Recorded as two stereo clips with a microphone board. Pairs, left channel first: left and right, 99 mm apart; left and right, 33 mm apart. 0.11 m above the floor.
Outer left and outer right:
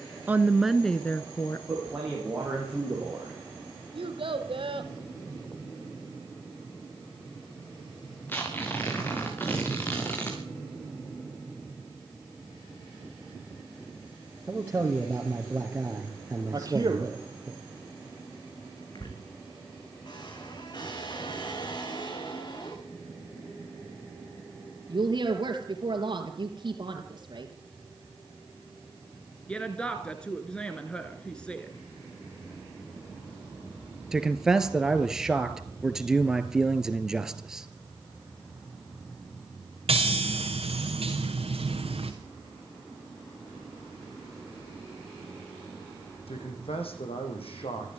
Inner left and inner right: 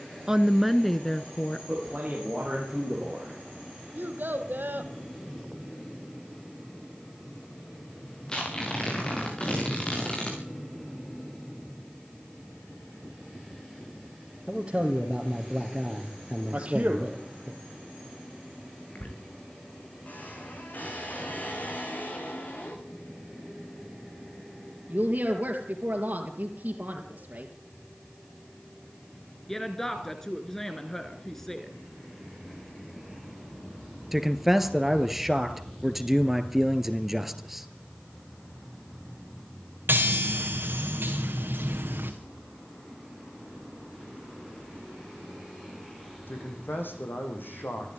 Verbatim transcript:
On the Monday, therefore, Put plenty of water and food aboard. You go, girl. I will tell you about my black eye and my swollen lip. You'll hear worse before long if you keep on at this rate. Get a doctor to examine her, he said. To confess that I was shocked were to do my feelings an injustice. To confess that I was shocked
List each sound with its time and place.
0.3 s a woman speaking: 20° right (ahead or behind), 1.2 m; by 1.6 s 35° left (ahead or behind), 1.2 m
1.7 s a man speaking: 10° right (ahead or behind), 7 m
4.0 s a child speaking: 65° right (ahead or behind), 3 m
8.3 s tearing paper: 20° left (ahead or behind), 5.5 m
14.5 s a man speaking: 15° right (ahead or behind), 2.5 m
16.5 s a man speaking: 40° right (ahead or behind), 3 m
18.9 s a squeak: 45° left (ahead or behind), 4 m
24.9 s a woman speaking: 50° right (ahead or behind), 3 m
29.5 s a woman speaking: 10° left (ahead or behind), 1.8 m
34.1 s a man speaking: 5° right (ahead or behind), 1.7 m
39.9 s a chime: 75° right (ahead or behind), 3 m
46.3 s a man speaking: 75° left (ahead or behind), 6 m